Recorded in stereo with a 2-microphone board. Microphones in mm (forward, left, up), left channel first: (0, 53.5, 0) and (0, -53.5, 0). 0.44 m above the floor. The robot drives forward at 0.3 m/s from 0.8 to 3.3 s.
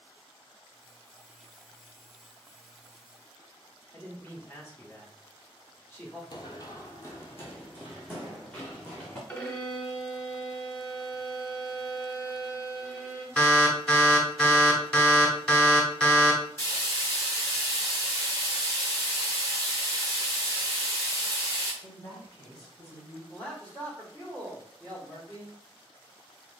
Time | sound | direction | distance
3.9 | a man speaking | 25° left (ahead or behind) | 0.9 m
6.3 | running footsteps | 45° left (ahead or behind) | 0.5 m
9.3 | a violin | 15° left (ahead or behind) | 0.8 m
13.4 | an alarm | 10° left (ahead or behind) | 1.0 m
16.6 | frying | 30° left (ahead or behind) | 1.3 m
21.8 | a woman speaking | 40° left (ahead or behind) | 2.0 m
23.3 | a man speaking | 15° left (ahead or behind) | 1.3 m